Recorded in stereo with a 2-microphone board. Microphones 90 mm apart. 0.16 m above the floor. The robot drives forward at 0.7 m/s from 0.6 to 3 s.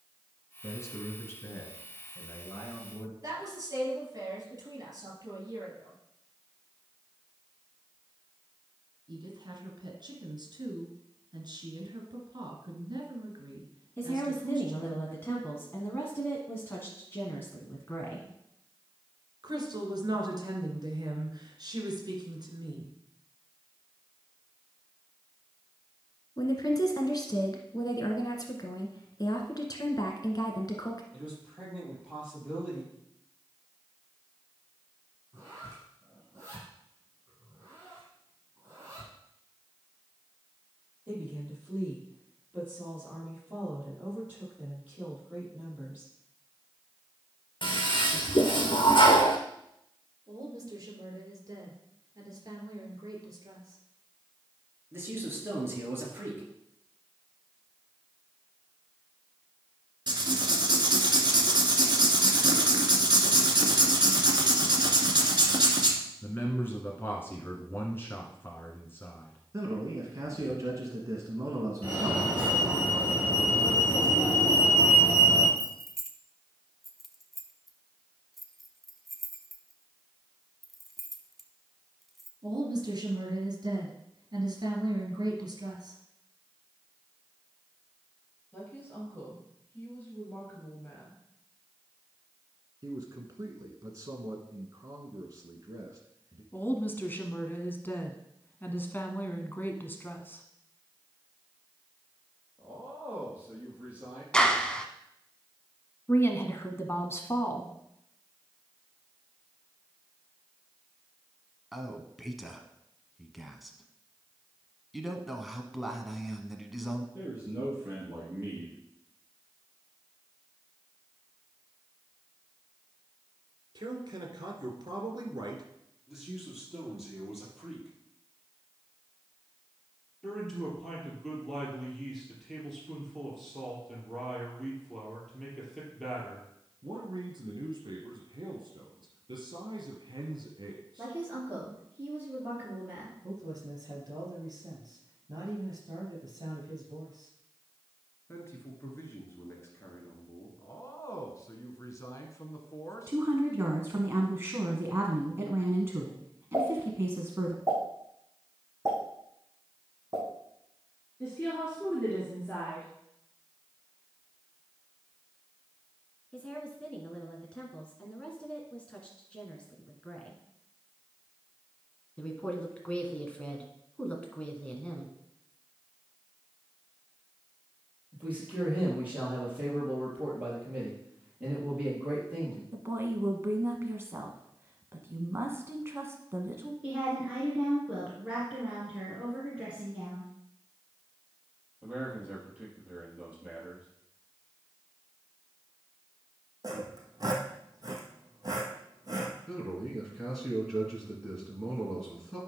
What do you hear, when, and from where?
0.6 s a man speaking: 30° left (ahead or behind), 2.0 m; by 3.1 s 20° left (ahead or behind), 3 m
3.2 s a woman speaking: 40° right (ahead or behind), 3.5 m
9.1 s a woman speaking: 55° right (ahead or behind), 2 m
14.0 s a woman speaking: 25° left (ahead or behind), 1.5 m
19.4 s a woman speaking: 50° right (ahead or behind), 2 m
26.4 s a woman speaking: 45° left (ahead or behind), 1.6 m
31.1 s a man speaking: 10° right (ahead or behind), 5.5 m
35.3 s a zipper: 30° right (ahead or behind), 5.5 m
41.1 s a woman speaking: 20° right (ahead or behind), 5.5 m
47.6 s a toilet flushing: 65° left (ahead or behind), 1.7 m
50.3 s a woman speaking: 40° right (ahead or behind), 2.5 m
54.9 s a man speaking: 25° right (ahead or behind), 3 m
60.1 s writing: 55° right (ahead or behind), 1.4 m
66.2 s a man speaking: 25° left (ahead or behind), 1.4 m
69.5 s a man speaking: 35° right (ahead or behind), 1.5 m
71.8 s a fire alarm: 20° right (ahead or behind), 4 m
75.6 s keys jangling: centre (ahead or behind), 0.8 m
82.4 s a woman speaking: 50° right (ahead or behind), 2.5 m
88.5 s a woman speaking: 15° left (ahead or behind), 3.5 m
92.8 s a man speaking: 40° right (ahead or behind), 1.4 m
96.5 s a woman speaking: 25° left (ahead or behind), 1.2 m
102.6 s a man speaking: 15° right (ahead or behind), 4.5 m
104.3 s a clap: 10° left (ahead or behind), 0.9 m
106.1 s a woman speaking: 30° left (ahead or behind), 1.1 m
111.7 s a man speaking: centre (ahead or behind), 1.0 m
117.2 s a man speaking: 20° right (ahead or behind), 3 m
123.8 s a man speaking: 50° right (ahead or behind), 2 m
126.1 s a man speaking: 5° right (ahead or behind), 4 m
130.2 s a man speaking: 5° left (ahead or behind), 3.5 m
136.8 s a man speaking: 55° right (ahead or behind), 2.5 m
141.0 s a woman speaking: 25° right (ahead or behind), 4 m
143.2 s a man speaking: 45° right (ahead or behind), 3.5 m
148.3 s a man speaking: 30° left (ahead or behind), 2.5 m
150.6 s a man speaking: 35° left (ahead or behind), 1.6 m
153.1 s a woman speaking: 30° right (ahead or behind), 1.2 m
156.5 s a pop: 35° right (ahead or behind), 5 m
161.2 s a woman speaking: 10° left (ahead or behind), 2.5 m
166.3 s a woman speaking: 15° left (ahead or behind), 1.6 m
172.2 s a woman speaking: 15° left (ahead or behind), 1.7 m
178.1 s a man speaking: 20° right (ahead or behind), 4 m
182.7 s a woman speaking: 30° right (ahead or behind), 1.3 m
186.8 s a woman speaking: 10° right (ahead or behind), 2 m
191.8 s a man speaking: 15° right (ahead or behind), 5 m
196.6 s sawing: 40° right (ahead or behind), 1.7 m
199.5 s a man speaking: centre (ahead or behind), 2 m